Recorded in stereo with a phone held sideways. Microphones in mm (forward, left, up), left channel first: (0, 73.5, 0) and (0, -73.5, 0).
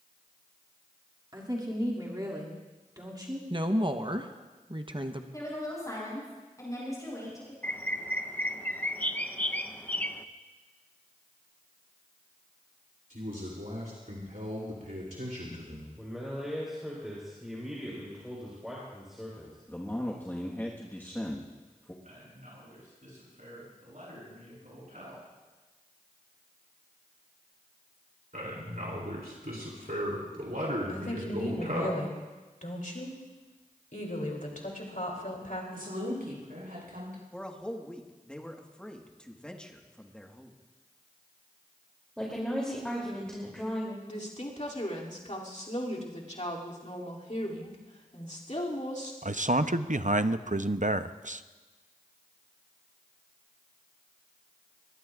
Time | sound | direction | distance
1.3 | a woman speaking | 25° right (ahead or behind) | 2.5 m
3.5 | a woman speaking | 35° right (ahead or behind) | 0.8 m
5.3 | a woman speaking | 20° left (ahead or behind) | 9 m
7.6 | a bird | 10° left (ahead or behind) | 0.7 m
13.1 | a man speaking | 70° right (ahead or behind) | 2.5 m
16.0 | a man speaking | 5° right (ahead or behind) | 3.5 m
19.7 | a man speaking | 15° left (ahead or behind) | 1.2 m
22.0 | a man speaking | 65° right (ahead or behind) | 7 m
28.3 | a man speaking | 75° right (ahead or behind) | 3 m
30.9 | a woman speaking | 65° left (ahead or behind) | 3 m
35.7 | a woman speaking | 70° right (ahead or behind) | 9 m
37.3 | a man speaking | 5° left (ahead or behind) | 1.3 m
42.2 | a woman speaking | 5° left (ahead or behind) | 3 m
44.1 | a woman speaking | 55° left (ahead or behind) | 2.5 m
49.2 | a man speaking | 60° right (ahead or behind) | 0.6 m